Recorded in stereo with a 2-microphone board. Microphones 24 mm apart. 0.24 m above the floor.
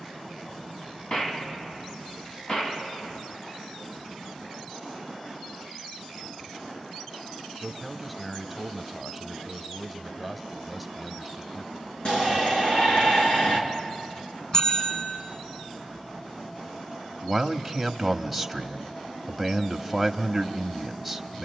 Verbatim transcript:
Though Countess Mary told Natasha that those words in the Gospel must be understood differently. While encamped on this stream, a band of five hundred Indians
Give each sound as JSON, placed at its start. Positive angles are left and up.
{"t": 1.1, "sound": "a gunshot", "side_deg": 40, "distance_m": 2.0}
{"t": 7.6, "sound": "a man speaking", "side_deg": 0, "distance_m": 1.0}
{"t": 12.1, "sound": "a shout", "side_deg": 50, "distance_m": 3.0}
{"t": 14.5, "sound": "a bell", "side_deg": 35, "distance_m": 2.5}
{"t": 17.2, "sound": "a man speaking", "side_deg": 0, "distance_m": 1.0}